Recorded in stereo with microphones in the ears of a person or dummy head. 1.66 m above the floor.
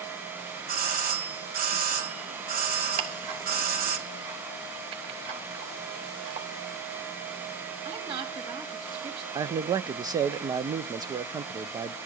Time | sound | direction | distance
0.7 | a doorbell | 40° right (ahead or behind) | 1.2 m
3.0 | ticking | 35° right (ahead or behind) | 3 m
7.8 | a woman speaking | 30° right (ahead or behind) | 3.5 m
9.3 | a man speaking | 20° right (ahead or behind) | 0.6 m